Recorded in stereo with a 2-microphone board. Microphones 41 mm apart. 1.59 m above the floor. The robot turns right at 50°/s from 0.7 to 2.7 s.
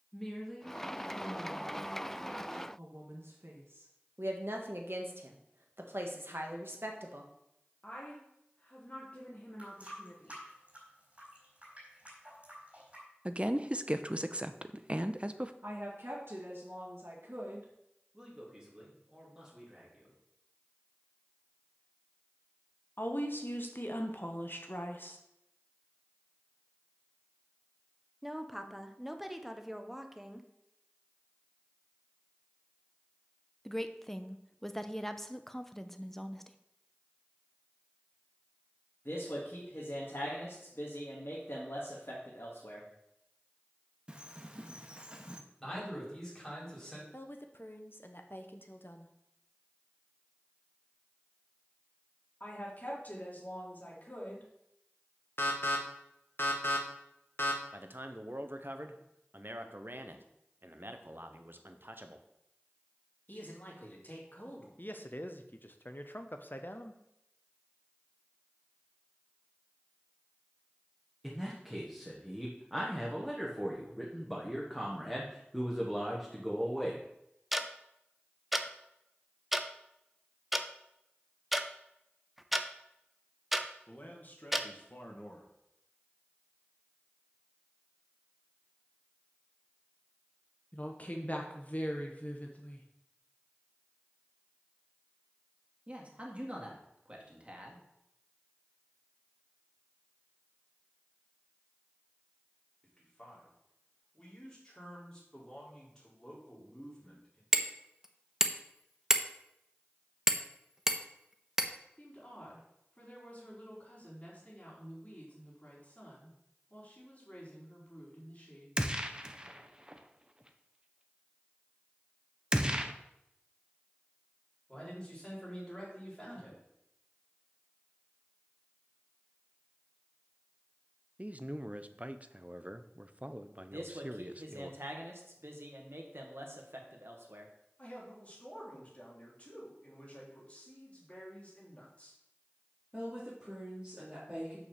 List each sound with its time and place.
0.1 s a woman speaking: 170° left, 1.3 m; by 3.9 s 90° right, 1.3 m
4.2 s a woman speaking: 70° right (ahead or behind), 1.6 m
7.8 s a woman speaking: 40° left (ahead or behind), 1.6 m
9.6 s a running tap: 30° right (ahead or behind), 5 m
13.2 s a woman speaking: 30° right (ahead or behind), 0.6 m
15.6 s a woman speaking: 70° right (ahead or behind), 2 m
18.1 s a man speaking: 15° right (ahead or behind), 3.5 m
23.0 s a woman speaking: 60° left (ahead or behind), 1.3 m
28.2 s a woman speaking: 5° right (ahead or behind), 1.0 m
33.6 s a woman speaking: 5° left (ahead or behind), 0.7 m
39.0 s a man speaking: 75° left (ahead or behind), 2.0 m
44.1 s a bird: 25° right (ahead or behind), 0.9 m
45.6 s a man speaking: 15° left (ahead or behind), 4.5 m
47.1 s a woman speaking: 60° left (ahead or behind), 0.9 m
52.4 s a woman speaking: 45° left (ahead or behind), 3 m
55.4 s an alarm: 70° left (ahead or behind), 1.5 m
57.7 s a man speaking: 60° right (ahead or behind), 1.0 m
63.3 s a man speaking: 50° left (ahead or behind), 2.5 m
64.8 s a man speaking: 55° left (ahead or behind), 0.6 m
71.2 s a man speaking: 5° right (ahead or behind), 1.3 m
77.5 s ticking: centre (ahead or behind), 0.6 m
83.9 s a man speaking: 45° left (ahead or behind), 1.8 m
90.7 s a woman speaking: 40° left (ahead or behind), 1.1 m
95.9 s a man speaking: 30° right (ahead or behind), 2 m
102.8 s a man speaking: 20° left (ahead or behind), 4 m
107.5 s hammering: 10° right (ahead or behind), 0.7 m
112.0 s a woman speaking: 35° left (ahead or behind), 5 m
118.8 s a gunshot: 20° right (ahead or behind), 0.6 m
124.7 s a man speaking: 20° left (ahead or behind), 4.5 m
131.2 s a man speaking: 35° right (ahead or behind), 0.6 m
133.7 s a man speaking: 80° right, 1.7 m
137.8 s a man speaking: 35° left (ahead or behind), 3.5 m
142.9 s a woman speaking: 15° right (ahead or behind), 3 m